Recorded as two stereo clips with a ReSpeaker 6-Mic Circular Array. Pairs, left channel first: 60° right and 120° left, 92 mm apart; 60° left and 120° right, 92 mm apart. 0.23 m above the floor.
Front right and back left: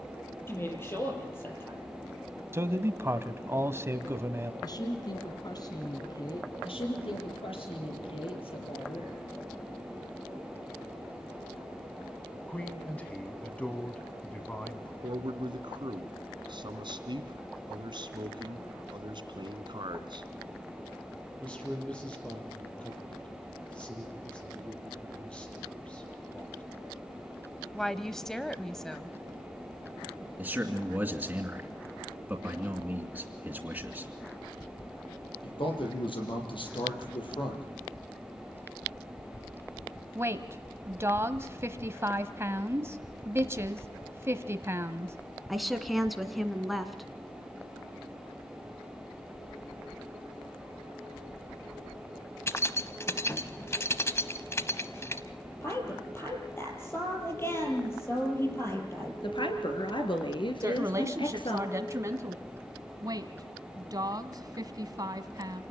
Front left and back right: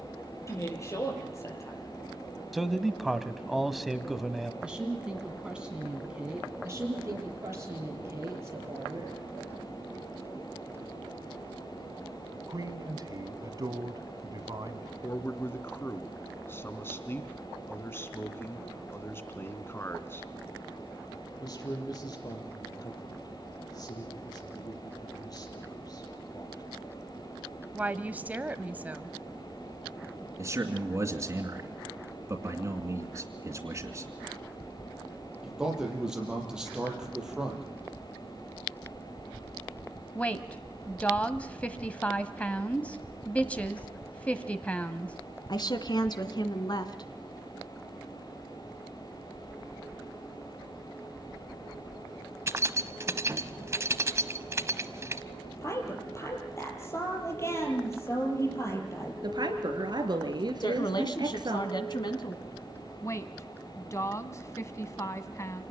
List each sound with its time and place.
0.5 s a woman speaking: 5° left, 7 m
2.5 s a man speaking: 155° left, 1.3 m
4.6 s a woman speaking: 45° right, 2 m
6.6 s a woman speaking: 60° right, 6.5 m
12.5 s a man speaking: 130° right, 2.5 m
15.0 s a man speaking: 120° left, 2 m
21.4 s a man speaking: 15° left, 5.5 m
27.7 s a woman speaking: 135° right, 1.0 m
30.4 s a man speaking: 170° right, 2.5 m
35.4 s a man speaking: 35° right, 6 m
40.1 s a woman speaking: 120° left, 1.2 m
45.5 s a woman speaking: 30° left, 2 m
52.5 s keys jangling: 95° right, 1.0 m
55.6 s a woman speaking: straight ahead, 6.5 m
59.2 s a woman speaking: 85° right, 3.5 m
60.6 s a woman speaking: 70° left, 1.7 m
63.0 s a woman speaking: 105° left, 1.8 m